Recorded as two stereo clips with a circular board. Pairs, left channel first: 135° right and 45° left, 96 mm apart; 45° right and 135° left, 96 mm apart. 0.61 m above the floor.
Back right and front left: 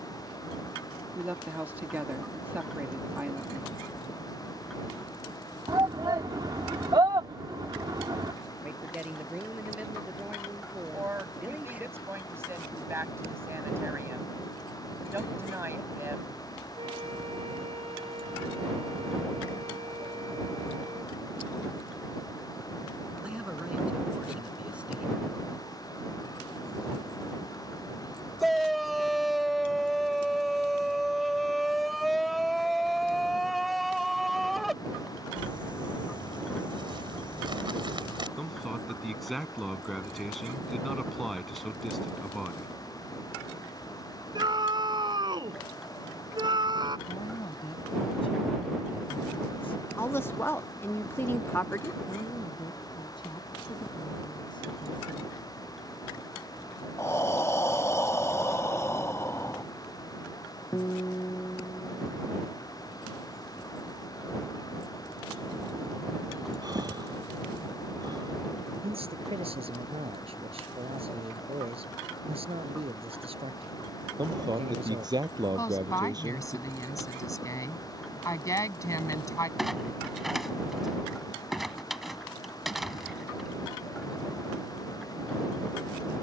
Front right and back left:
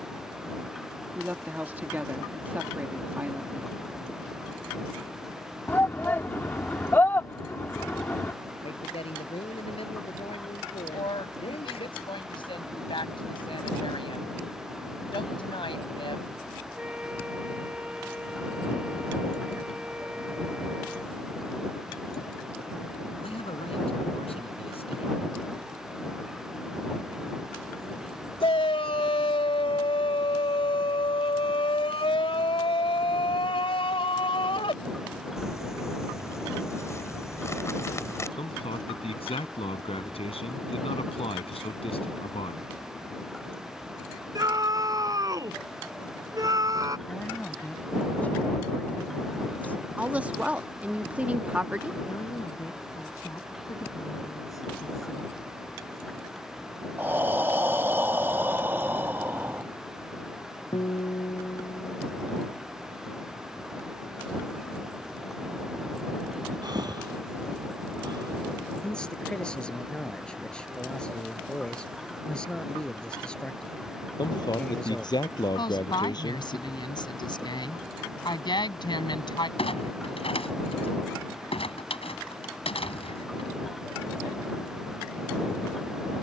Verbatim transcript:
We left the house together and separated violently. Getting the broom in the middle of the dining room floor. Or maybe it's going to send you back to the sanitarium. Don't deny it, Deb. I have a right to position this thought that the exact law of gravitation did not apply to so distant a body. No! No! All this wealth, and you pleading poverty? Hence the criticism of knowledge, which philosophy employs, must not be of this destructive. Some thought that the exact law of gravitation... here sitting in Sidiskay. I gagged him and tied...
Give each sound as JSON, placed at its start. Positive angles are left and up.
{"t": 1.1, "sound": "a woman speaking", "azimuth_deg": 90}
{"t": 5.7, "sound": "a shout", "azimuth_deg": 20}
{"t": 8.6, "sound": "a man speaking", "azimuth_deg": -30}
{"t": 10.9, "sound": "a woman speaking", "azimuth_deg": -20}
{"t": 16.8, "sound": "a flute", "azimuth_deg": 60}
{"t": 23.2, "sound": "a man speaking", "azimuth_deg": -35}
{"t": 28.4, "sound": "a shout", "azimuth_deg": -45}
{"t": 35.4, "sound": "crumpling", "azimuth_deg": 15}
{"t": 38.4, "sound": "a man speaking", "azimuth_deg": -45}
{"t": 44.4, "sound": "a scream", "azimuth_deg": 85}
{"t": 47.1, "sound": "a woman speaking", "azimuth_deg": -120}
{"t": 50.0, "sound": "a woman speaking", "azimuth_deg": -165}
{"t": 52.1, "sound": "a woman speaking", "azimuth_deg": -100}
{"t": 57.0, "sound": "breathing", "azimuth_deg": -170}
{"t": 60.7, "sound": "a guitar", "azimuth_deg": -80}
{"t": 66.6, "sound": "breathing", "azimuth_deg": 90}
{"t": 68.8, "sound": "a man speaking", "azimuth_deg": 35}
{"t": 74.2, "sound": "a man speaking", "azimuth_deg": 0}
{"t": 75.6, "sound": "a woman speaking", "azimuth_deg": -80}
{"t": 79.6, "sound": "a clunk", "azimuth_deg": -45}